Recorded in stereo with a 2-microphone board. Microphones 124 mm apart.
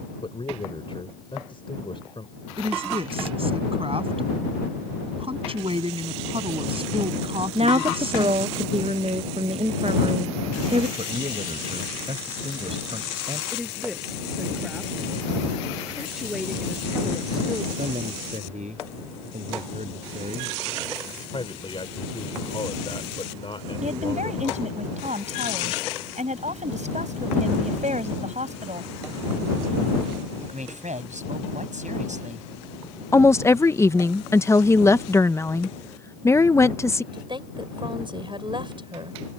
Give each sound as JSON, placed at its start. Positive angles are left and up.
{"t": 0.2, "sound": "a man speaking", "side_deg": 45}
{"t": 2.6, "sound": "a woman speaking", "side_deg": -50}
{"t": 7.5, "sound": "a woman speaking", "side_deg": -55}
{"t": 11.0, "sound": "a man speaking", "side_deg": -55}
{"t": 13.5, "sound": "a woman speaking", "side_deg": 0}
{"t": 17.8, "sound": "a man speaking", "side_deg": -75}
{"t": 21.3, "sound": "a man speaking", "side_deg": 50}
{"t": 23.8, "sound": "a woman speaking", "side_deg": -75}
{"t": 30.4, "sound": "a woman speaking", "side_deg": -85}
{"t": 33.1, "sound": "a woman speaking", "side_deg": 25}
{"t": 37.1, "sound": "a woman speaking", "side_deg": -45}